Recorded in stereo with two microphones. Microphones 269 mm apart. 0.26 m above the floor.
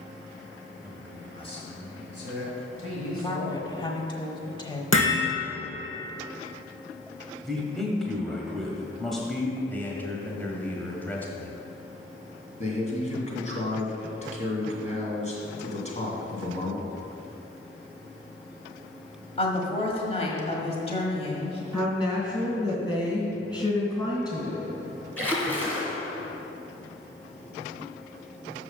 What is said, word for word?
Margaret having told her tale. The ink you write with must be, they entered, and their leader addressed them. They have even contrived to carry canals to the top of a mountain. On the fourth night of his journeying, how natural that they should incline to it.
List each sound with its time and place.
0.8 s a man speaking: 5° right (ahead or behind), 1.5 m; by 3.6 s 60° left (ahead or behind), 3.5 m
3.2 s a woman speaking: 20° left (ahead or behind), 0.9 m
4.9 s hammering: 55° left (ahead or behind), 3 m
7.4 s a man speaking: centre (ahead or behind), 1.0 m
9.7 s a man speaking: 10° left (ahead or behind), 1.4 m
12.6 s a man speaking: 25° left (ahead or behind), 2 m
19.4 s a woman speaking: 25° left (ahead or behind), 1.7 m
21.7 s a woman speaking: 15° left (ahead or behind), 3 m
25.2 s a splash: 5° left (ahead or behind), 2.5 m